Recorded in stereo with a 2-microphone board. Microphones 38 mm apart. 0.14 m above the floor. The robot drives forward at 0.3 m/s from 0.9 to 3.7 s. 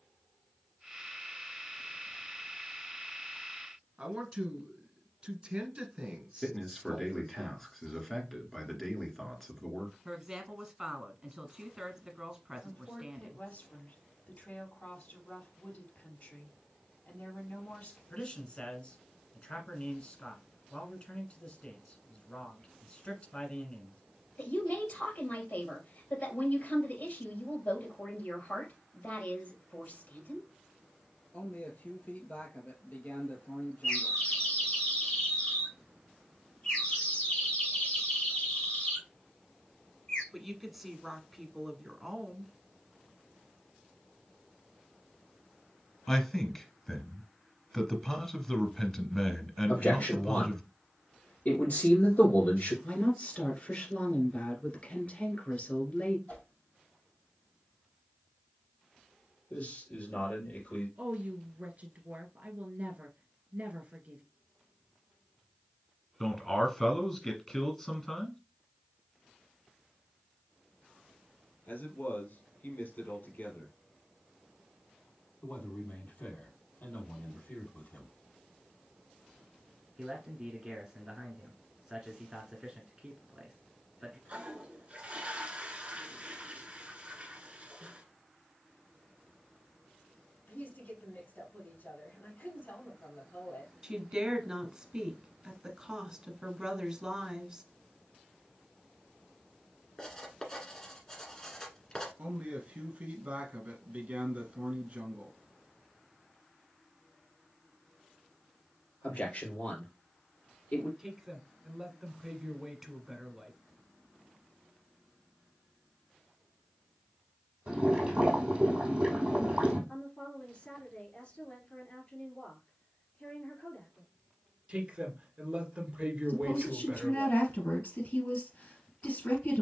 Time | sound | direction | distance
4.0 | a man speaking | 35° right (ahead or behind) | 1.5 m
6.4 | a man speaking | 10° left (ahead or behind) | 2 m
10.1 | a woman speaking | 15° right (ahead or behind) | 1.1 m
12.6 | a woman speaking | 55° left (ahead or behind) | 3.5 m
18.1 | a man speaking | 35° left (ahead or behind) | 1.3 m
24.4 | a woman speaking | 65° left (ahead or behind) | 3 m
31.3 | a man speaking | 60° left (ahead or behind) | 3 m
33.8 | a bird | 35° left (ahead or behind) | 2.5 m
40.3 | a woman speaking | centre (ahead or behind) | 1.1 m
46.1 | a man speaking | 15° left (ahead or behind) | 1.0 m
49.7 | a man speaking | 55° left (ahead or behind) | 3 m
52.8 | a woman speaking | 45° left (ahead or behind) | 1.9 m
56.3 | a whoosh | 50° left (ahead or behind) | 3 m
59.5 | a man speaking | 50° left (ahead or behind) | 3.5 m
61.0 | a woman speaking | 45° right (ahead or behind) | 1.5 m
66.2 | a man speaking | 15° left (ahead or behind) | 1.4 m
71.7 | a man speaking | 70° left (ahead or behind) | 3 m
75.4 | a man speaking | 65° left (ahead or behind) | 3.5 m
80.0 | a man speaking | 15° right (ahead or behind) | 1.3 m
84.3 | a toilet flushing | 35° right (ahead or behind) | 1.4 m
90.5 | a woman speaking | 65° left (ahead or behind) | 3 m
93.8 | a woman speaking | 20° right (ahead or behind) | 1.2 m
100.0 | writing | 20° left (ahead or behind) | 1.6 m
102.2 | a man speaking | 45° right (ahead or behind) | 1.5 m
109.0 | a man speaking | 50° left (ahead or behind) | 3 m
111.0 | a man speaking | 10° right (ahead or behind) | 1.4 m
117.7 | boiling | 25° right (ahead or behind) | 2.5 m
119.9 | a woman speaking | 45° left (ahead or behind) | 3 m
124.7 | a man speaking | 30° right (ahead or behind) | 1.8 m
126.3 | a woman speaking | 65° left (ahead or behind) | 3.5 m